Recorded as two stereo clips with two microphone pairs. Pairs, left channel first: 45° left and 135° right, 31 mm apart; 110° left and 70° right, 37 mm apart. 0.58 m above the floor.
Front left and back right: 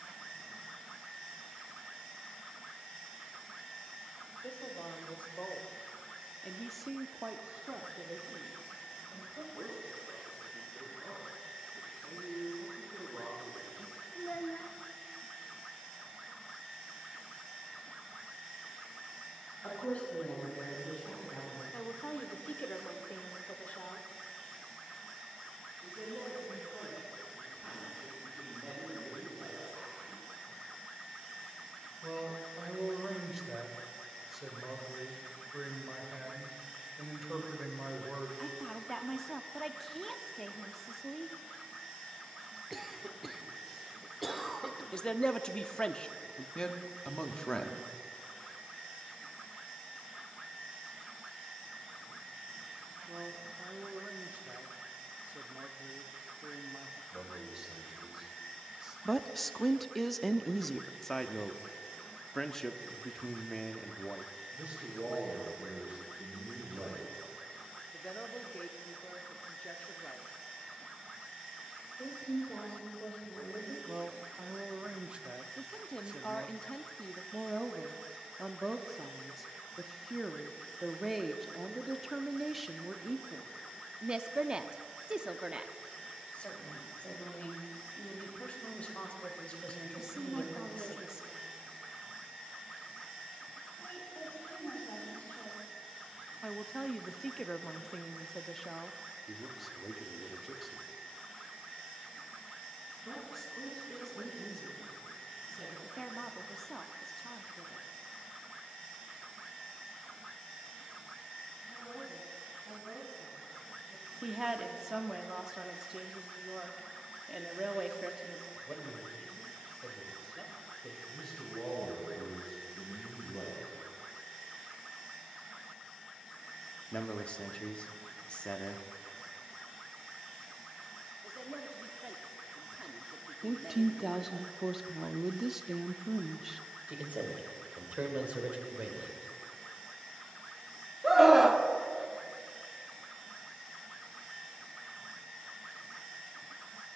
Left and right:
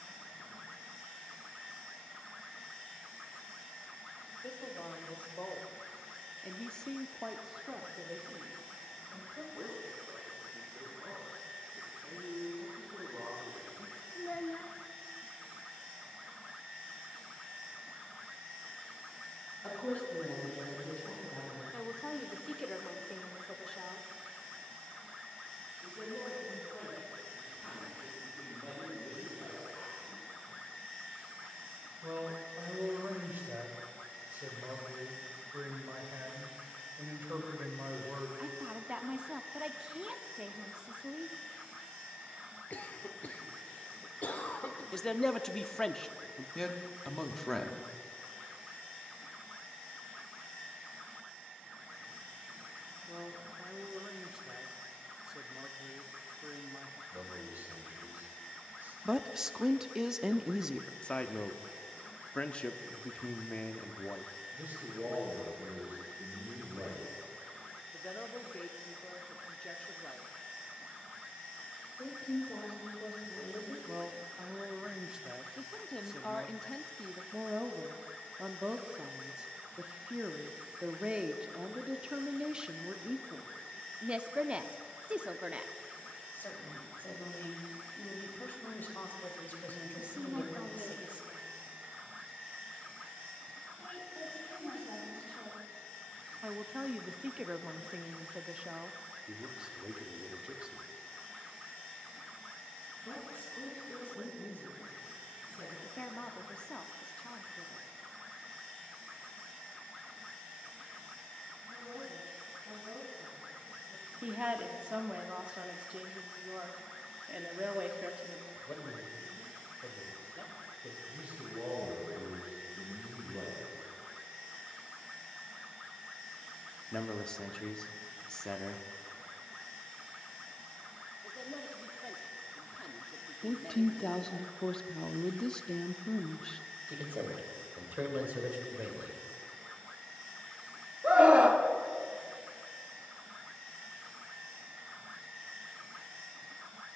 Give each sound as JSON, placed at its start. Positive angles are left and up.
{"t": 4.4, "sound": "a woman speaking", "azimuth_deg": 75, "distance_m": 2.5}
{"t": 9.5, "sound": "a man speaking", "azimuth_deg": -90, "distance_m": 7.0}
{"t": 14.2, "sound": "a child speaking", "azimuth_deg": 60, "distance_m": 0.8}
{"t": 19.6, "sound": "a woman speaking", "azimuth_deg": 75, "distance_m": 4.0}
{"t": 21.7, "sound": "a woman speaking", "azimuth_deg": 40, "distance_m": 1.4}
{"t": 25.8, "sound": "a man speaking", "azimuth_deg": 165, "distance_m": 6.5}
{"t": 32.0, "sound": "a man speaking", "azimuth_deg": -50, "distance_m": 2.5}
{"t": 38.4, "sound": "a woman speaking", "azimuth_deg": -25, "distance_m": 0.9}
{"t": 42.7, "sound": "a cough", "azimuth_deg": 140, "distance_m": 1.5}
{"t": 44.9, "sound": "a man speaking", "azimuth_deg": 60, "distance_m": 0.6}
{"t": 46.5, "sound": "a man speaking", "azimuth_deg": 50, "distance_m": 1.1}
{"t": 53.1, "sound": "a man speaking", "azimuth_deg": -140, "distance_m": 1.1}
{"t": 57.1, "sound": "a man speaking", "azimuth_deg": -65, "distance_m": 3.0}
{"t": 59.0, "sound": "a woman speaking", "azimuth_deg": -20, "distance_m": 0.6}
{"t": 61.0, "sound": "a man speaking", "azimuth_deg": 105, "distance_m": 0.7}
{"t": 64.5, "sound": "a man speaking", "azimuth_deg": -100, "distance_m": 7.0}
{"t": 67.9, "sound": "a woman speaking", "azimuth_deg": 60, "distance_m": 1.1}
{"t": 72.0, "sound": "a woman speaking", "azimuth_deg": 70, "distance_m": 2.0}
{"t": 73.9, "sound": "a man speaking", "azimuth_deg": -125, "distance_m": 0.7}
{"t": 75.6, "sound": "a woman speaking", "azimuth_deg": 60, "distance_m": 0.7}
{"t": 77.3, "sound": "a woman speaking", "azimuth_deg": -45, "distance_m": 0.8}
{"t": 84.0, "sound": "a woman speaking", "azimuth_deg": -95, "distance_m": 0.6}
{"t": 86.3, "sound": "a woman speaking", "azimuth_deg": 90, "distance_m": 2.5}
{"t": 90.0, "sound": "a woman speaking", "azimuth_deg": -75, "distance_m": 1.5}
{"t": 93.8, "sound": "a woman speaking", "azimuth_deg": 55, "distance_m": 5.0}
{"t": 96.4, "sound": "a woman speaking", "azimuth_deg": -25, "distance_m": 0.7}
{"t": 99.3, "sound": "a man speaking", "azimuth_deg": -40, "distance_m": 1.3}
{"t": 103.0, "sound": "a woman speaking", "azimuth_deg": 130, "distance_m": 5.5}
{"t": 105.8, "sound": "a woman speaking", "azimuth_deg": 115, "distance_m": 0.9}
{"t": 111.7, "sound": "a woman speaking", "azimuth_deg": -65, "distance_m": 4.0}
{"t": 114.2, "sound": "a woman speaking", "azimuth_deg": -75, "distance_m": 1.0}
{"t": 118.5, "sound": "a man speaking", "azimuth_deg": 110, "distance_m": 2.0}
{"t": 121.1, "sound": "a man speaking", "azimuth_deg": -35, "distance_m": 4.0}
{"t": 126.9, "sound": "a man speaking", "azimuth_deg": 60, "distance_m": 0.8}
{"t": 131.2, "sound": "a man speaking", "azimuth_deg": 170, "distance_m": 1.0}
{"t": 133.4, "sound": "a woman speaking", "azimuth_deg": 155, "distance_m": 0.6}
{"t": 136.9, "sound": "a man speaking", "azimuth_deg": -100, "distance_m": 1.9}
{"t": 141.0, "sound": "a scream", "azimuth_deg": -55, "distance_m": 1.3}